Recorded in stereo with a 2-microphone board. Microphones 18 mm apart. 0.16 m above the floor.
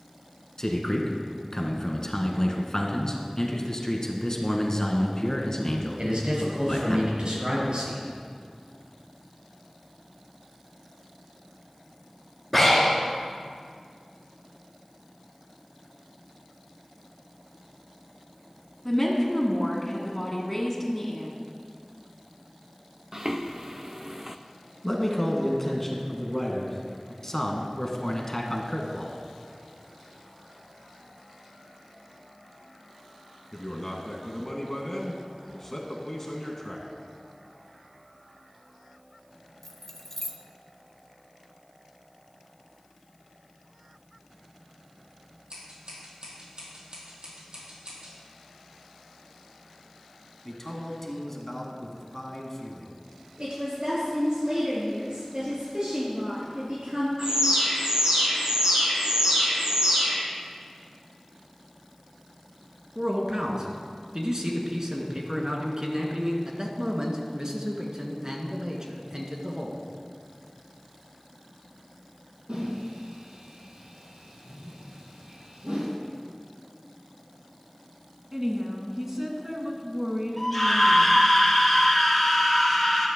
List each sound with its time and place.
0.6 s a man speaking: 35° left (ahead or behind), 1.4 m
6.0 s a man speaking: 65° right (ahead or behind), 4 m
12.5 s breathing: centre (ahead or behind), 2.5 m
18.9 s a woman speaking: 15° left (ahead or behind), 1.7 m
23.1 s footsteps: 30° right (ahead or behind), 1.2 m; by 24.4 s 15° right (ahead or behind), 0.6 m
24.8 s a man speaking: 15° left (ahead or behind), 1.5 m
27.2 s a man speaking: 25° left (ahead or behind), 1.3 m
33.5 s a man speaking: 20° left (ahead or behind), 1.4 m
39.6 s keys jangling: 20° left (ahead or behind), 1.0 m
45.5 s scissors: 60° right (ahead or behind), 3.5 m
50.5 s a man speaking: 20° left (ahead or behind), 1.5 m
53.4 s a woman speaking: 50° right (ahead or behind), 3 m
57.2 s an alarm: 45° right (ahead or behind), 3.5 m
63.0 s a man speaking: 40° right (ahead or behind), 1.8 m
66.5 s a man speaking: 40° right (ahead or behind), 1.6 m
72.5 s a whoosh: 75° right (ahead or behind), 3 m
78.3 s a woman speaking: 25° right (ahead or behind), 1.5 m
80.4 s a scream: centre (ahead or behind), 3.5 m